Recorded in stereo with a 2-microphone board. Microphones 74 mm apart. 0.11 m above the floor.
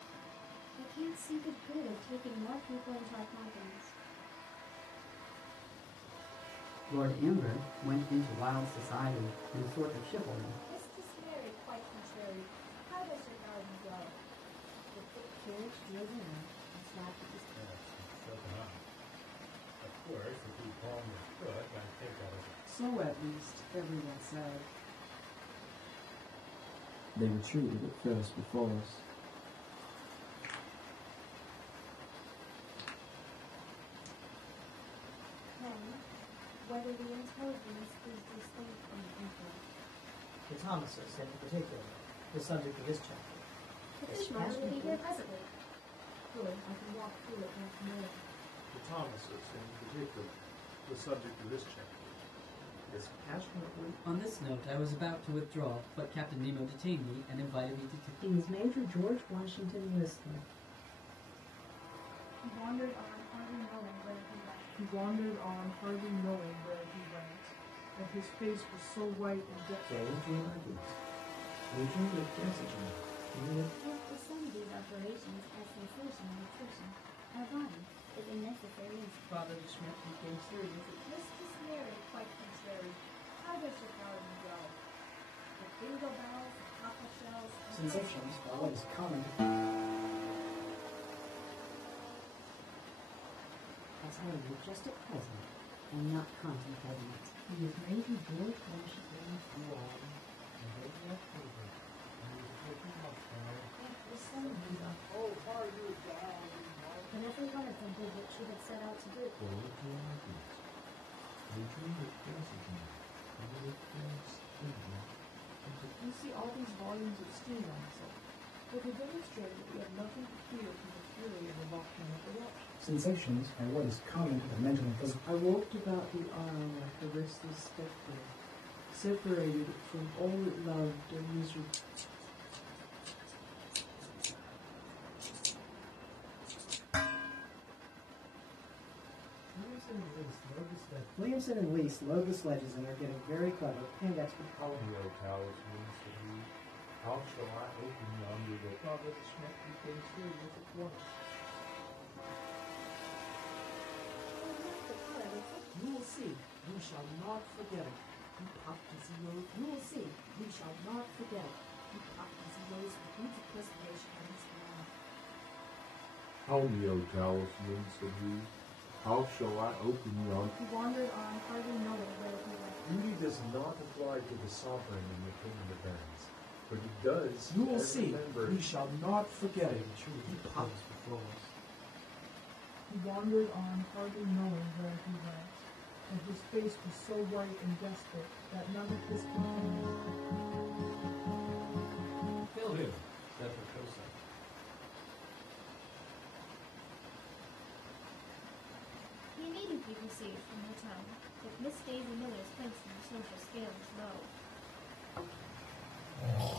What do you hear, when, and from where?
0.8 s a woman speaking: 5° left (ahead or behind), 1.4 m
6.9 s a man speaking: 15° right (ahead or behind), 1.3 m
10.7 s a woman speaking: 40° right (ahead or behind), 2.5 m
15.3 s a woman speaking: 15° left (ahead or behind), 1.2 m
17.5 s a man speaking: 30° right (ahead or behind), 1.9 m
22.7 s a woman speaking: 15° right (ahead or behind), 1.1 m
27.1 s a man speaking: 65° right (ahead or behind), 2.5 m
30.4 s a pop: 30° left (ahead or behind), 1.3 m
35.6 s a woman speaking: 50° right (ahead or behind), 3 m
40.5 s a man speaking: 55° right (ahead or behind), 2.5 m
44.0 s a woman speaking: 10° left (ahead or behind), 1.1 m
46.3 s a woman speaking: 30° left (ahead or behind), 1.7 m
48.7 s a man speaking: 25° left (ahead or behind), 1.2 m
54.0 s a man speaking: 5° left (ahead or behind), 1.3 m
58.2 s a woman speaking: 15° left (ahead or behind), 1.2 m
62.4 s a woman speaking: 20° right (ahead or behind), 1.9 m
64.8 s a woman speaking: 10° right (ahead or behind), 1.3 m
69.9 s a man speaking: 25° right (ahead or behind), 1.5 m
73.8 s a woman speaking: 30° right (ahead or behind), 1.6 m
79.3 s a woman speaking: 10° left (ahead or behind), 1.4 m
81.1 s a woman speaking: 20° right (ahead or behind), 1.1 m
87.7 s a man speaking: 60° right (ahead or behind), 3 m
89.4 s a guitar: 20° left (ahead or behind), 1.0 m
94.0 s a woman speaking: 25° left (ahead or behind), 1.2 m
97.5 s a woman speaking: 15° right (ahead or behind), 1.5 m
99.1 s a man speaking: 30° right (ahead or behind), 2.5 m
103.8 s a woman speaking: centre (ahead or behind), 3 m
105.1 s a man speaking: 30° right (ahead or behind), 2.5 m
107.1 s a woman speaking: 30° left (ahead or behind), 1.3 m
109.4 s a man speaking: 30° right (ahead or behind), 1.6 m
116.0 s a woman speaking: centre (ahead or behind), 2.5 m
122.8 s a man speaking: 40° left (ahead or behind), 2 m
125.3 s a woman speaking: 10° left (ahead or behind), 1.6 m
131.7 s scissors: 25° right (ahead or behind), 1.4 m
136.9 s dishes clattering: 35° right (ahead or behind), 1.8 m
139.5 s a man speaking: 20° right (ahead or behind), 2.5 m
141.2 s a man speaking: 30° right (ahead or behind), 1.7 m
144.6 s a man speaking: 55° right (ahead or behind), 3 m
148.8 s a woman speaking: 15° left (ahead or behind), 2.5 m
154.3 s a woman speaking: 10° right (ahead or behind), 2.5 m
155.7 s a woman speaking: 15° left (ahead or behind), 1.2 m
159.5 s a woman speaking: 5° left (ahead or behind), 1.9 m
166.5 s a man speaking: 40° right (ahead or behind), 1.9 m
170.6 s a woman speaking: 30° right (ahead or behind), 1.3 m
172.8 s a man speaking: 45° left (ahead or behind), 1.8 m
177.5 s a woman speaking: 15° right (ahead or behind), 1.1 m
179.7 s a man speaking: centre (ahead or behind), 1.2 m
182.9 s a woman speaking: 55° left (ahead or behind), 2 m
188.9 s a guitar: 50° right (ahead or behind), 2.5 m
192.6 s a man speaking: 10° right (ahead or behind), 2.5 m
199.4 s a woman speaking: 5° left (ahead or behind), 1.2 m
205.2 s snoring: centre (ahead or behind), 0.9 m